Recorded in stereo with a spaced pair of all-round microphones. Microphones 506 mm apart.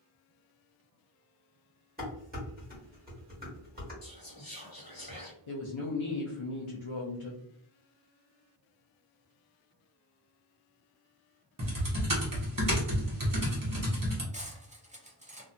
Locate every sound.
2.0 s dishes clattering: 15° right (ahead or behind), 1.3 m
4.0 s whispering: 45° left (ahead or behind), 1.2 m
5.5 s a woman speaking: 60° left (ahead or behind), 0.6 m
11.6 s typing on a keyboard: 40° right (ahead or behind), 0.9 m
14.3 s cutlery clinking: 15° right (ahead or behind), 0.5 m